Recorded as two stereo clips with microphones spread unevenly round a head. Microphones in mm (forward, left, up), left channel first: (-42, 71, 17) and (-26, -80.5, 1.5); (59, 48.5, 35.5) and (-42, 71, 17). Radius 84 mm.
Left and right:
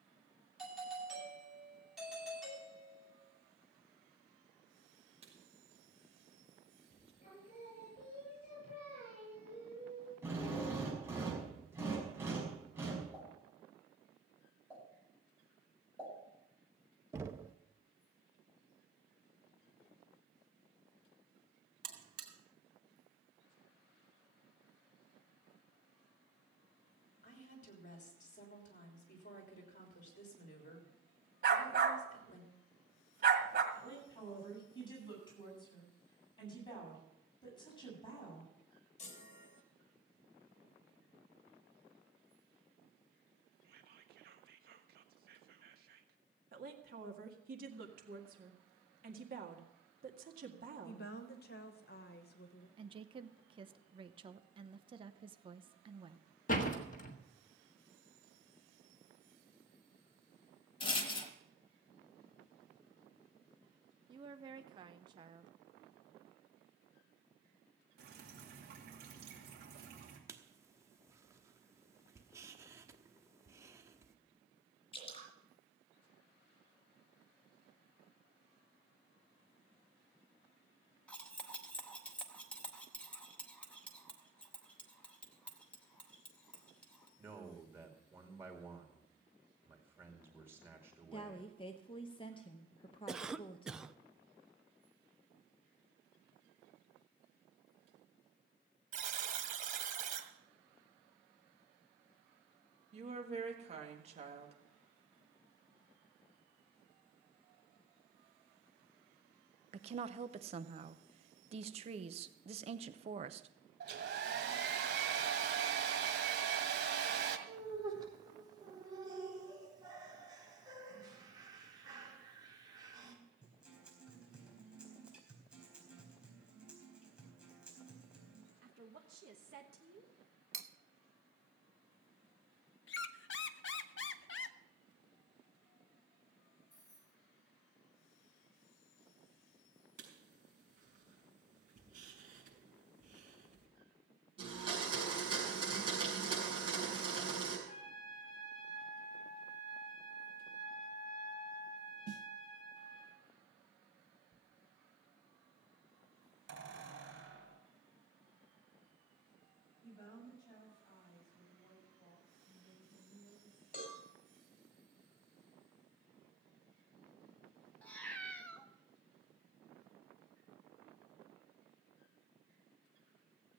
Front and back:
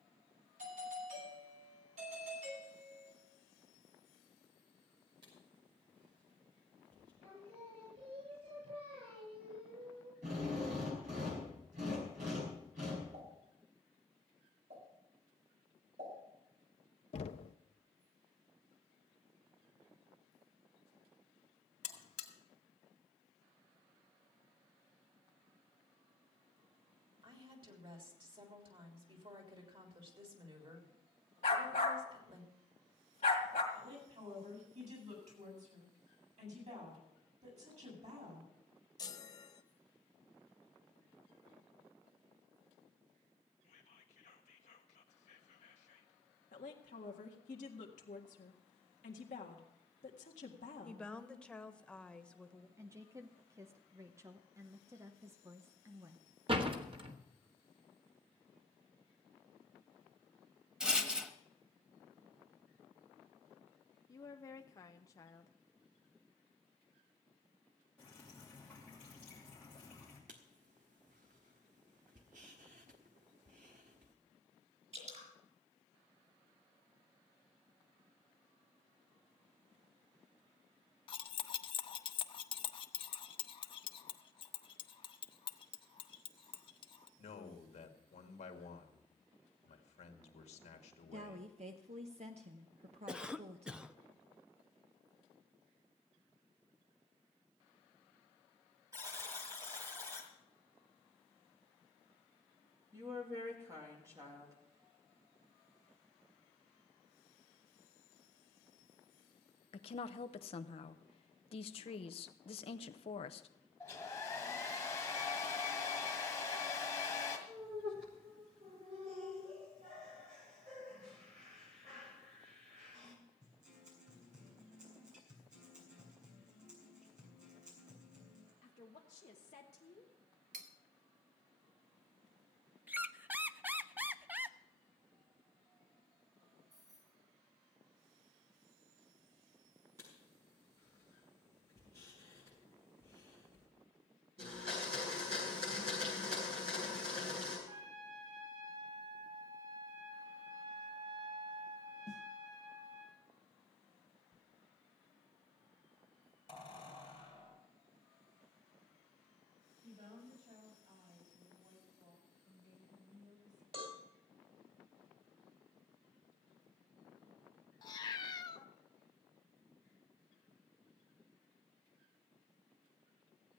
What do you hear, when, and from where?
0.6 s a doorbell: 175° right, 10 m
5.2 s writing: 135° right, 6 m
7.2 s singing: 150° left, 9 m
10.2 s a drill: 160° right, 5.5 m
13.1 s a pop: straight behind, 9 m
17.1 s knocking: 5° right, 0.5 m
21.8 s a buzzer: 15° right, 2.5 m
27.2 s a woman speaking: 135° left, 3.5 m
31.4 s a dog barking: 40° right, 1.9 m
33.7 s a woman speaking: 155° left, 8 m
39.0 s a chime: 40° left, 1.3 m
43.6 s whispering: 50° right, 1.5 m
46.5 s a woman speaking: 40° right, 1.8 m
50.8 s a woman speaking: 70° left, 1.3 m
52.8 s a woman speaking: 135° right, 0.9 m
56.5 s a door slam: 130° left, 1.5 m
60.8 s a rattle: 75° left, 1.1 m
64.1 s a woman speaking: 65° right, 0.5 m
68.0 s dripping: 95° right, 3 m
70.3 s writing: 155° right, 1.2 m
74.9 s dripping: 150° left, 4 m
81.1 s cutlery clinking: 15° left, 0.7 m
87.2 s a man speaking: 5° right, 2.0 m
91.1 s a woman speaking: 155° left, 0.8 m
93.1 s a cough: 150° right, 0.6 m
98.9 s a buzzer: 115° right, 1.8 m
102.9 s a woman speaking: 125° right, 2.5 m
109.7 s a woman speaking: 45° right, 0.7 m
113.8 s a hair dryer: 80° right, 1.7 m
117.5 s laughter: 150° right, 4 m
123.4 s a guitar: 170° right, 4.5 m
128.6 s a woman speaking: 55° right, 1.2 m
130.5 s cutlery clinking: 155° right, 0.8 m
132.9 s a squeak: 90° left, 0.5 m
136.7 s keys jangling: 160° left, 7 m
140.0 s writing: 120° right, 6 m
144.4 s a blender: 140° right, 6 m
147.7 s a trumpet: 150° left, 7.5 m
152.1 s a snare drum: 85° right, 0.5 m
154.3 s a squeak: 70° right, 3 m
159.8 s a woman speaking: 160° left, 9 m
163.7 s a cowbell: 130° left, 3 m
167.8 s a cat meowing: 20° left, 0.6 m